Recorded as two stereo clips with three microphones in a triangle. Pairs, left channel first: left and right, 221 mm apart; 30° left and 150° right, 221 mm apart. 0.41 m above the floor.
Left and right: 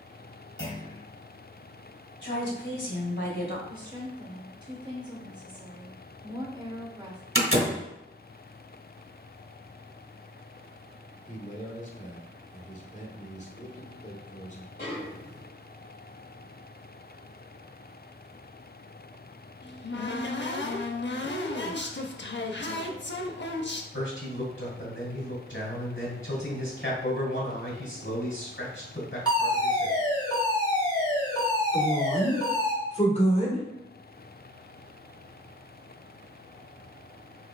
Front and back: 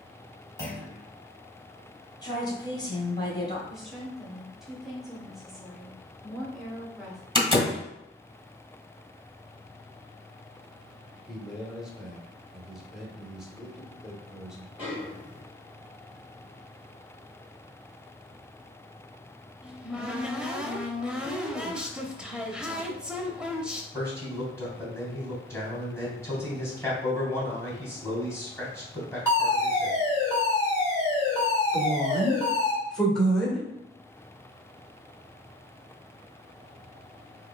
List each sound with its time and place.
0.6 s a clunk: 105° left, 2.5 m
2.2 s a woman speaking: 95° left, 1.8 m
3.7 s a woman speaking: 65° right, 1.0 m
7.3 s a door slam: 85° right, 1.9 m
11.3 s a man speaking: 125° left, 1.2 m
14.8 s a snare drum: 130° left, 2 m
19.6 s a cupboard door: 125° left, 0.6 m
23.9 s a man speaking: 105° left, 2.5 m
29.2 s a fire alarm: 145° left, 2.5 m
31.7 s a woman speaking: 115° left, 1.4 m